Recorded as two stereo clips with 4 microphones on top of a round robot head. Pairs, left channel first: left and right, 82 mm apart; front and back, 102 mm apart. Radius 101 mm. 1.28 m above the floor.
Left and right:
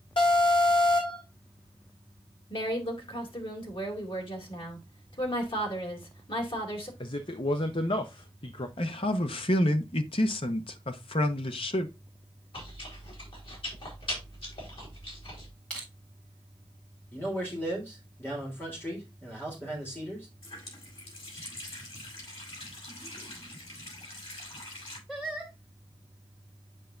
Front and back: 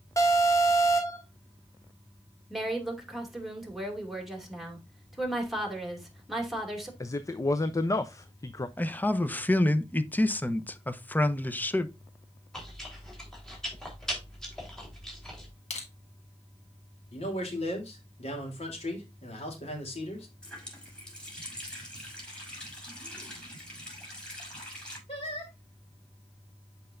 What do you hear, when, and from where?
0.2 s an alarm: 60° left, 2.5 m
2.5 s a woman speaking: 90° left, 2.5 m
7.0 s a man speaking: 60° left, 0.5 m
8.8 s a man speaking: 75° left, 0.8 m
12.5 s chewing: 85° left, 3.5 m
15.7 s crushing: 10° left, 1.8 m
17.1 s a man speaking: 20° left, 3 m
20.4 s a running tap: 80° left, 6 m
25.1 s singing: 5° left, 1.1 m